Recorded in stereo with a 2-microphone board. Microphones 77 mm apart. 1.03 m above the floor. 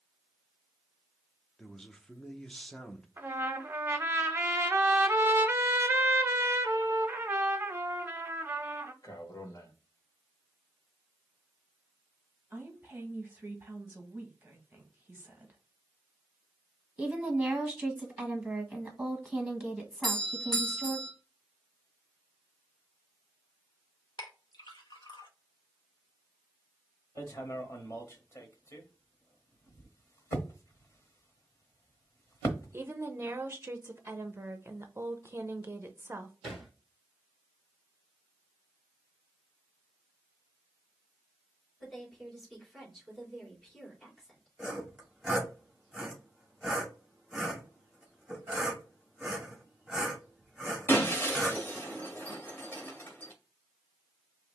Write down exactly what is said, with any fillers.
There was a familiar sound. Cabrona. I'm paying you three pounds a week, I think, he said. Even the narrow streets of Edinburgh and the old Canongate itself became historic. Let's hammer on mulch, take two. Even the narrow streets of Edinburgh and the old Canongate itself. But they appear to speak French with a very pure accent.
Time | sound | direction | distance
1.6 | a man speaking | 10° left (ahead or behind) | 0.8 m
3.2 | a trumpet | 30° right (ahead or behind) | 0.7 m
9.0 | a man speaking | 45° left (ahead or behind) | 1.3 m
12.5 | a woman speaking | 25° right (ahead or behind) | 1.3 m
17.0 | a woman speaking | 5° right (ahead or behind) | 1.2 m
20.0 | a doorbell | 5° left (ahead or behind) | 3 m
24.2 | a clink | 70° left (ahead or behind) | 1.0 m
27.2 | hammering | 40° left (ahead or behind) | 0.9 m
32.7 | a woman speaking | 30° right (ahead or behind) | 0.6 m
36.4 | a thud | centre (ahead or behind) | 2 m
41.8 | a woman speaking | 5° left (ahead or behind) | 2.5 m
44.6 | sawing | 10° right (ahead or behind) | 2.5 m
50.9 | breaking glass | 25° left (ahead or behind) | 2 m